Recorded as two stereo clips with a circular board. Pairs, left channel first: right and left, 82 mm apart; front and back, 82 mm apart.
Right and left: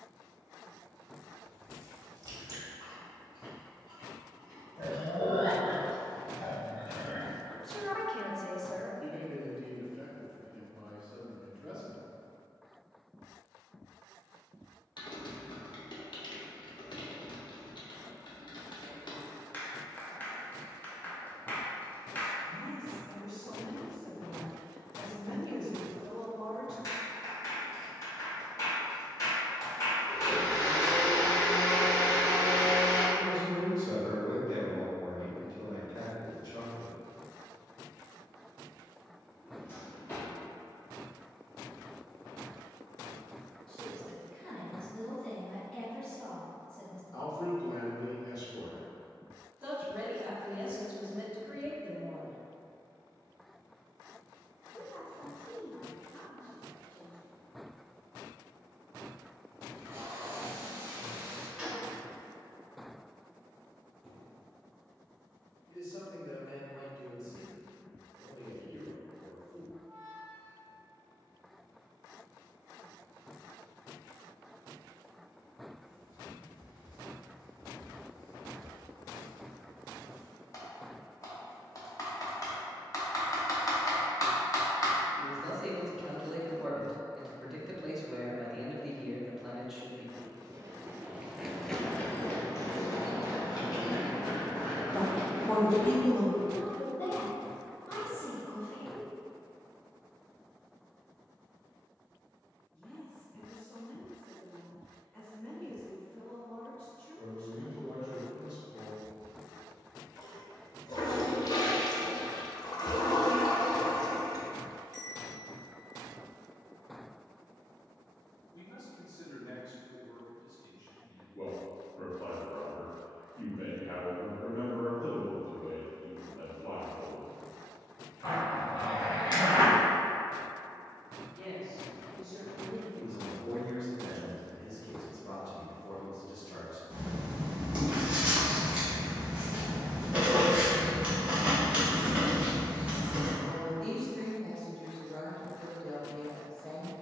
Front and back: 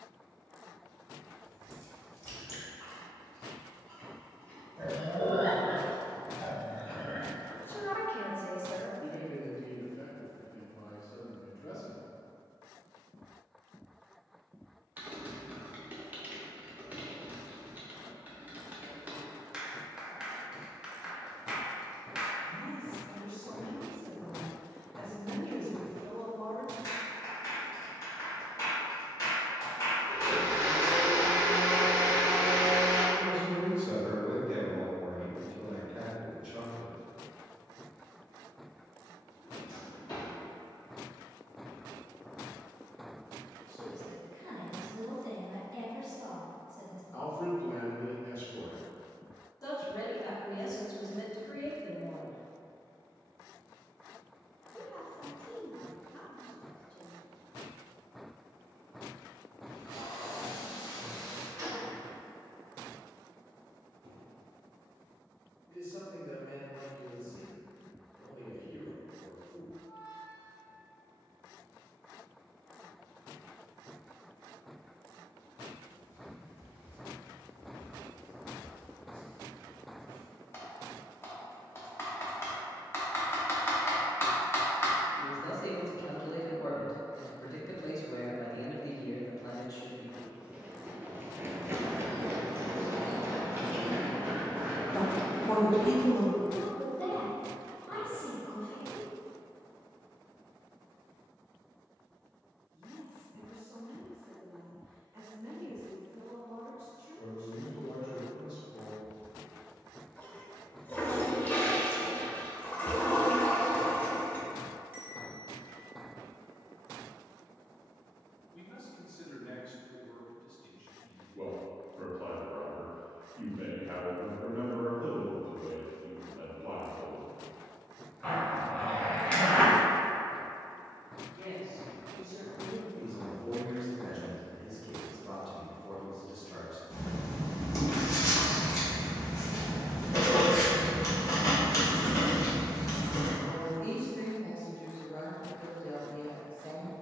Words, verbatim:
Sure, I can say, sir. You can make a game effective begin by setting a dress code. Yes, and there's so many to learn. As many as you could fill a large. It was a mood setter. Wake them all morning until I packed with chocolate. She was the cunningest little thing I ever saw, said Mister Alfred blandly escorted. Such ready acquiescence was meant to create them one. We have some teamwork, not much affection. It is something that a man might do in secret. Only a hero or a fool. He was thus able to calculate an orbit and to predict the place where, by the end of the year, the planet should be. But for the people of... Look at that! I see, Alfie. Yes, and there's so many, said the man. As many as would fill a large church. So the intellectual principle. We must consider next the work of distinction in. Well, replied the robber, you may, however, remember a little of the way that you led blindfold. Yes, we certainly did. He was only four years in regiment, and his case was brought to me before he was discharged. These three passengers arrived in Philadelphia at the same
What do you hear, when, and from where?
1.4 s a crack: 55° left, 1.1 m
2.8 s chewing: 75° right, 1.5 m
7.5 s a woman speaking: 10° right, 0.5 m
9.0 s a man speaking: 15° left, 0.8 m
15.0 s typing on a keyboard: 110° right, 0.6 m
19.5 s a clap: 115° right, 0.6 m
22.4 s a woman speaking: 80° right, 1.7 m
26.8 s a clap: 45° right, 2.0 m
30.1 s a blender: 130° right, 1.7 m
33.1 s a man speaking: 105° right, 1.4 m
39.4 s a drawer: 30° right, 2.0 m
43.7 s a woman speaking: 165° right, 1.4 m
47.1 s a man speaking: 60° right, 1.6 m
49.6 s a woman speaking: 30° left, 1.2 m
54.7 s a woman speaking: 60° right, 0.6 m
59.7 s tape being pulled: 35° left, 0.9 m
61.6 s a gunshot: 165° left, 1.0 m
64.0 s a squeak: 165° right, 1.9 m
65.7 s a man speaking: 45° right, 2.0 m
69.7 s a squeak: 30° right, 1.5 m
75.8 s writing: 60° right, 1.8 m
80.5 s typing on a keyboard: 55° right, 0.7 m
85.2 s a man speaking: 10° left, 0.9 m
90.2 s running footsteps: 100° left, 0.9 m; by 95.9 s 115° right, 2.5 m
94.9 s a woman speaking: 35° right, 0.8 m
96.5 s a woman speaking: 55° right, 0.8 m
102.8 s a woman speaking: 145° right, 0.9 m
107.2 s a man speaking: 5° right, 1.4 m
109.0 s a toilet flushing: 65° right, 0.5 m
114.9 s a bell: 115° right, 1.3 m
118.5 s a man speaking: 75° right, 1.7 m
121.3 s a man speaking: 120° right, 1.4 m
128.2 s a zipper: 75° right, 1.3 m
131.3 s a woman speaking: 165° left, 1.1 m
133.0 s a man speaking: 90° right, 0.9 m
136.9 s writing: 25° left, 1.4 m
143.4 s a woman speaking: 20° right, 1.0 m